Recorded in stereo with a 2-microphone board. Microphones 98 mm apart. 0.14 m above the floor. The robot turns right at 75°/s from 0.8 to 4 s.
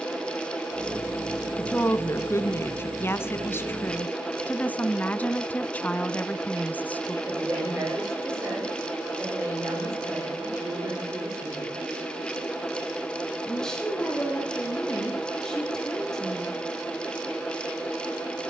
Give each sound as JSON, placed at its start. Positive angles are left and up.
{"t": 1.6, "sound": "a woman speaking", "side_deg": 15, "distance_m": 1.1}
{"t": 3.0, "sound": "a woman speaking", "side_deg": 25, "distance_m": 1.1}
{"t": 7.3, "sound": "a woman speaking", "side_deg": -30, "distance_m": 9.5}
{"t": 13.4, "sound": "a woman speaking", "side_deg": 5, "distance_m": 6.5}